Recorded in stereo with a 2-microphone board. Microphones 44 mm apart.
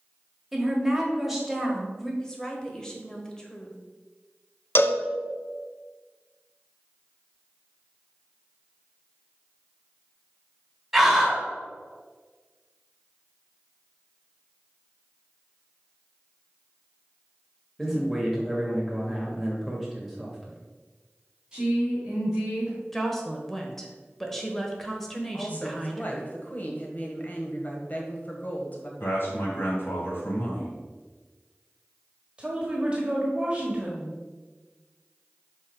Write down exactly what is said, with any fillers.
In her mad rush down, It's right that you should know the truth. Vincent waited till everyone had gone out and then approached him softly. She, indeed. Jocelyn went, but she left consternation also, behind his her. Wife, the queen, had made him angry by begging for gold to buy. I asked my grandfather for money. Told we were to go to Washington.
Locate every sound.
0.5 s a woman speaking: 5° right (ahead or behind), 1.5 m
2.2 s a woman speaking: 15° left (ahead or behind), 1.2 m
4.8 s a cowbell: 60° left (ahead or behind), 0.6 m
10.9 s a scream: 5° right (ahead or behind), 1.5 m
17.8 s a man speaking: centre (ahead or behind), 1.4 m
21.5 s a woman speaking: 15° right (ahead or behind), 2.5 m
22.9 s a woman speaking: 5° left (ahead or behind), 1.0 m
25.3 s a woman speaking: 35° left (ahead or behind), 1.3 m
29.0 s a man speaking: 55° left (ahead or behind), 2 m
32.4 s a woman speaking: 25° right (ahead or behind), 1.3 m